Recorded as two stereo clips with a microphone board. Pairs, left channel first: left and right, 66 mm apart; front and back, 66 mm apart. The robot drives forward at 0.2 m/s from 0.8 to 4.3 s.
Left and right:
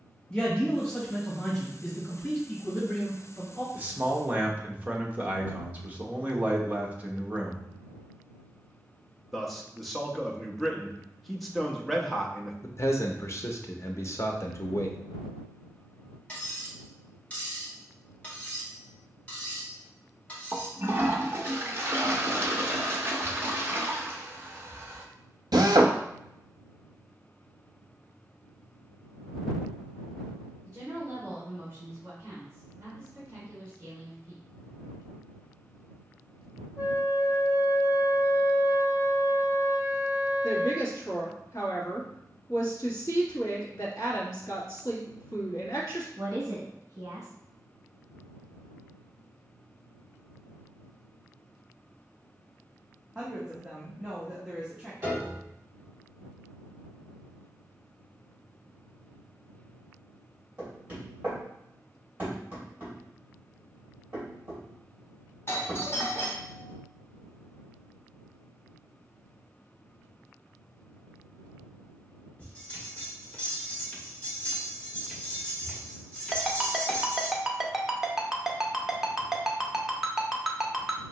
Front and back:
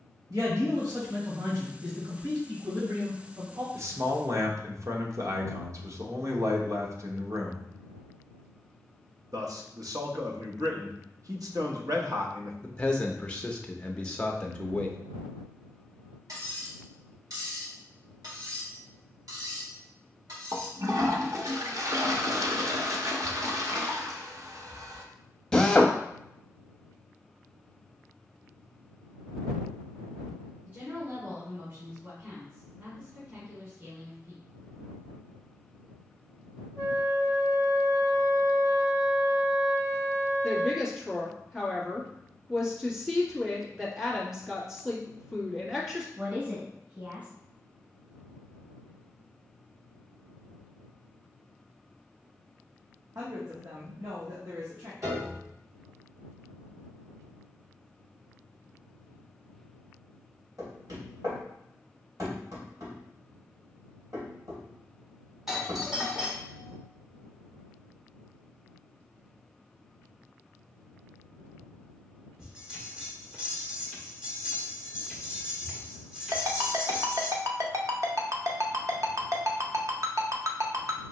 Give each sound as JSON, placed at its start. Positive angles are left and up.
{"t": 0.3, "sound": "a man speaking", "azimuth_deg": 175, "distance_m": 2.0}
{"t": 3.7, "sound": "a man speaking", "azimuth_deg": -145, "distance_m": 0.7}
{"t": 9.3, "sound": "a man speaking", "azimuth_deg": 175, "distance_m": 0.8}
{"t": 12.6, "sound": "a man speaking", "azimuth_deg": 70, "distance_m": 0.5}
{"t": 16.3, "sound": "cutlery clinking", "azimuth_deg": 160, "distance_m": 1.7}
{"t": 20.5, "sound": "a toilet flushing", "azimuth_deg": -145, "distance_m": 0.7}
{"t": 25.5, "sound": "a drill", "azimuth_deg": -80, "distance_m": 0.5}
{"t": 30.6, "sound": "a woman speaking", "azimuth_deg": -135, "distance_m": 2.0}
{"t": 36.8, "sound": "a flute", "azimuth_deg": 110, "distance_m": 1.2}
{"t": 40.4, "sound": "a woman speaking", "azimuth_deg": 105, "distance_m": 1.6}
{"t": 46.2, "sound": "a woman speaking", "azimuth_deg": -120, "distance_m": 1.1}
{"t": 53.1, "sound": "a woman speaking", "azimuth_deg": -170, "distance_m": 0.9}
{"t": 55.0, "sound": "a piano", "azimuth_deg": -145, "distance_m": 1.7}
{"t": 60.6, "sound": "knocking", "azimuth_deg": -155, "distance_m": 2.5}
{"t": 65.5, "sound": "a doorbell", "azimuth_deg": 100, "distance_m": 0.8}
{"t": 72.4, "sound": "a bell", "azimuth_deg": 120, "distance_m": 1.0}
{"t": 76.3, "sound": "a ringtone", "azimuth_deg": -170, "distance_m": 0.6}